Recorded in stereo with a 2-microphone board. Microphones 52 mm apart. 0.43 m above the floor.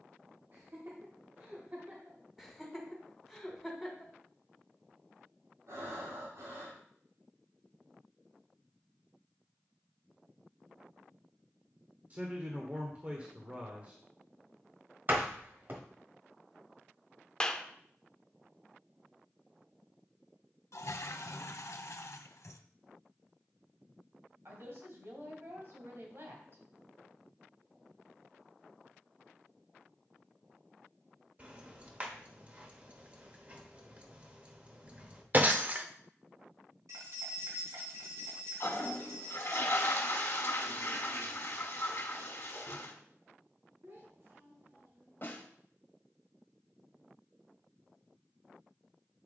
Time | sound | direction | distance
0.5 | laughter | 60° right (ahead or behind) | 1.6 m
2.4 | laughter | 5° right (ahead or behind) | 2 m
5.7 | breathing | 90° right | 4.5 m
12.1 | a man speaking | 30° right (ahead or behind) | 1.2 m
15.1 | a door slam | 40° right (ahead or behind) | 1.2 m
17.4 | a clap | 20° left (ahead or behind) | 0.6 m
20.7 | a toilet flushing | 70° left (ahead or behind) | 0.6 m
24.4 | a woman speaking | 55° right (ahead or behind) | 2.5 m
31.4 | ticking | 25° right (ahead or behind) | 1.2 m
35.3 | breaking glass | 35° right (ahead or behind) | 0.7 m
36.9 | keys jangling | 75° right (ahead or behind) | 2.5 m
38.6 | a toilet flushing | 55° left (ahead or behind) | 1.3 m
43.8 | a child speaking | 65° right (ahead or behind) | 4 m
45.2 | a snare drum | 45° left (ahead or behind) | 1.1 m